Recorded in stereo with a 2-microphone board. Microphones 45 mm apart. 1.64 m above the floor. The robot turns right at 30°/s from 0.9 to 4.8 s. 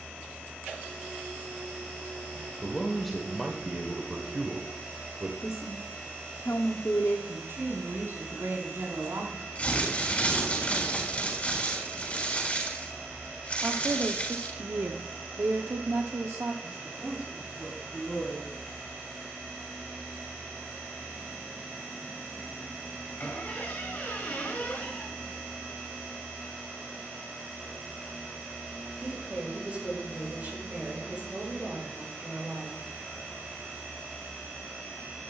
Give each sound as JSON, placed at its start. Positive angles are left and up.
{"t": 2.6, "sound": "a man speaking", "azimuth_deg": 160, "distance_m": 1.2}
{"t": 5.4, "sound": "a woman speaking", "side_deg": 70, "distance_m": 0.8}
{"t": 7.3, "sound": "a woman speaking", "side_deg": -75, "distance_m": 4.0}
{"t": 9.6, "sound": "crumpling", "side_deg": 30, "distance_m": 6.0}
{"t": 13.6, "sound": "a woman speaking", "side_deg": -70, "distance_m": 0.8}
{"t": 16.6, "sound": "a woman speaking", "side_deg": -35, "distance_m": 3.5}
{"t": 23.2, "sound": "a squeak", "side_deg": 50, "distance_m": 4.5}
{"t": 29.0, "sound": "a woman speaking", "side_deg": -35, "distance_m": 7.0}